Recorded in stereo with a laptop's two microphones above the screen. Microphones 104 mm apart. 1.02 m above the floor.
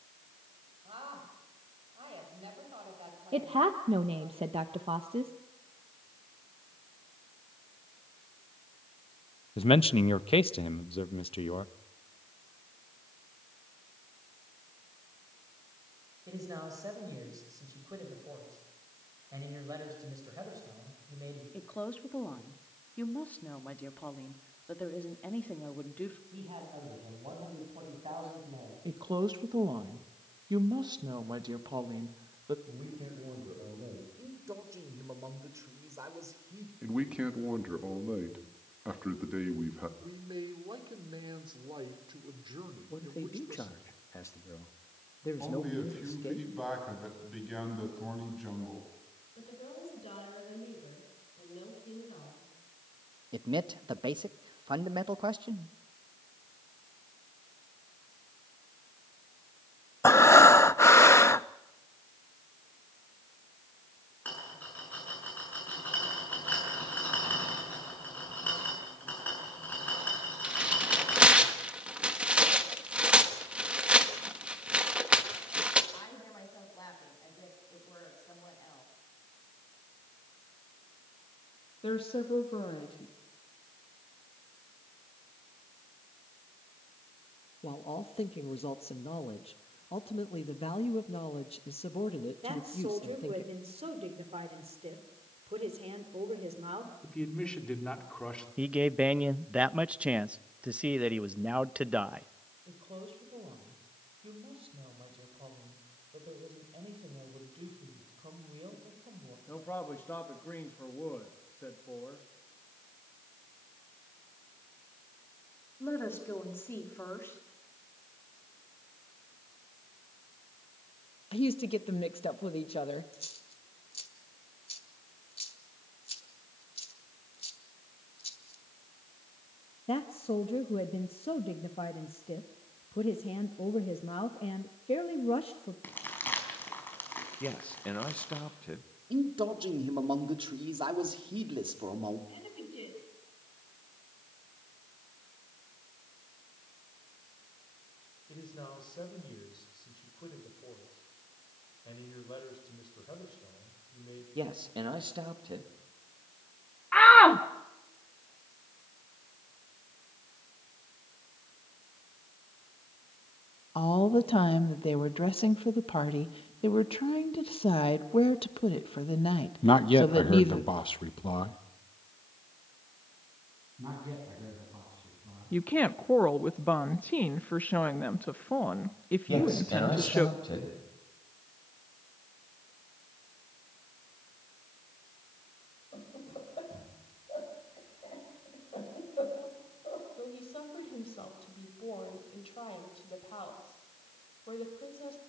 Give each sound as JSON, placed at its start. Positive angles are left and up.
{"t": 0.8, "sound": "a woman speaking", "side_deg": -65, "distance_m": 6.0}
{"t": 3.3, "sound": "a woman speaking", "side_deg": -65, "distance_m": 0.8}
{"t": 9.6, "sound": "a man speaking", "side_deg": 65, "distance_m": 0.6}
{"t": 16.3, "sound": "a man speaking", "side_deg": -35, "distance_m": 4.5}
{"t": 21.5, "sound": "a woman speaking", "side_deg": 15, "distance_m": 1.6}
{"t": 26.3, "sound": "a man speaking", "side_deg": -80, "distance_m": 8.0}
{"t": 28.9, "sound": "a woman speaking", "side_deg": -45, "distance_m": 1.3}
{"t": 32.7, "sound": "a man speaking", "side_deg": -60, "distance_m": 4.0}
{"t": 34.2, "sound": "a man speaking", "side_deg": -30, "distance_m": 4.0}
{"t": 36.8, "sound": "a man speaking", "side_deg": -10, "distance_m": 1.5}
{"t": 40.0, "sound": "a man speaking", "side_deg": -50, "distance_m": 3.0}
{"t": 42.9, "sound": "a man speaking", "side_deg": 30, "distance_m": 1.2}
{"t": 45.4, "sound": "a man speaking", "side_deg": 0, "distance_m": 7.5}
{"t": 49.4, "sound": "a woman speaking", "side_deg": 85, "distance_m": 9.5}
{"t": 53.3, "sound": "a man speaking", "side_deg": -50, "distance_m": 0.8}
{"t": 60.0, "sound": "breathing", "side_deg": 25, "distance_m": 0.6}
{"t": 64.2, "sound": "a rattle", "side_deg": 20, "distance_m": 7.5}
{"t": 70.4, "sound": "tearing paper", "side_deg": -10, "distance_m": 1.3}
{"t": 75.9, "sound": "a woman speaking", "side_deg": 35, "distance_m": 8.0}
{"t": 81.8, "sound": "a woman speaking", "side_deg": 65, "distance_m": 1.9}
{"t": 87.6, "sound": "a man speaking", "side_deg": 70, "distance_m": 1.1}
{"t": 92.4, "sound": "a woman speaking", "side_deg": -80, "distance_m": 3.5}
{"t": 97.0, "sound": "a man speaking", "side_deg": 10, "distance_m": 2.0}
{"t": 98.6, "sound": "a man speaking", "side_deg": -15, "distance_m": 0.6}
{"t": 102.7, "sound": "a woman speaking", "side_deg": -65, "distance_m": 4.0}
{"t": 109.5, "sound": "a man speaking", "side_deg": 20, "distance_m": 2.0}
{"t": 115.8, "sound": "a woman speaking", "side_deg": 25, "distance_m": 2.5}
{"t": 121.3, "sound": "a woman speaking", "side_deg": 65, "distance_m": 0.9}
{"t": 123.1, "sound": "a dropped coin", "side_deg": 75, "distance_m": 1.6}
{"t": 129.9, "sound": "a woman speaking", "side_deg": 65, "distance_m": 1.1}
{"t": 135.8, "sound": "crumpling", "side_deg": 15, "distance_m": 5.0}
{"t": 137.4, "sound": "a man speaking", "side_deg": 10, "distance_m": 1.0}
{"t": 139.1, "sound": "a man speaking", "side_deg": -55, "distance_m": 2.0}
{"t": 142.3, "sound": "a woman speaking", "side_deg": 70, "distance_m": 5.5}
{"t": 148.3, "sound": "a man speaking", "side_deg": 45, "distance_m": 5.5}
{"t": 154.3, "sound": "a man speaking", "side_deg": -50, "distance_m": 1.5}
{"t": 156.9, "sound": "a shout", "side_deg": 15, "distance_m": 0.6}
{"t": 163.8, "sound": "a woman speaking", "side_deg": 65, "distance_m": 1.1}
{"t": 169.6, "sound": "a man speaking", "side_deg": 55, "distance_m": 0.9}
{"t": 173.8, "sound": "a man speaking", "side_deg": -40, "distance_m": 9.0}
{"t": 175.5, "sound": "a woman speaking", "side_deg": 15, "distance_m": 0.5}
{"t": 179.3, "sound": "a man speaking", "side_deg": 45, "distance_m": 6.0}
{"t": 185.9, "sound": "laughter", "side_deg": 80, "distance_m": 6.0}
{"t": 190.2, "sound": "a woman speaking", "side_deg": 65, "distance_m": 5.0}